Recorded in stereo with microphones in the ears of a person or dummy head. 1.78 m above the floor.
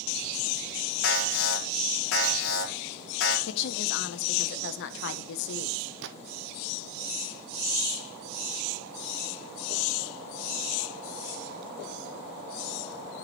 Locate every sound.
1.0 s an alarm: 85° left, 3 m
3.5 s a woman speaking: 60° left (ahead or behind), 1.1 m
6.0 s a gunshot: 75° right (ahead or behind), 0.9 m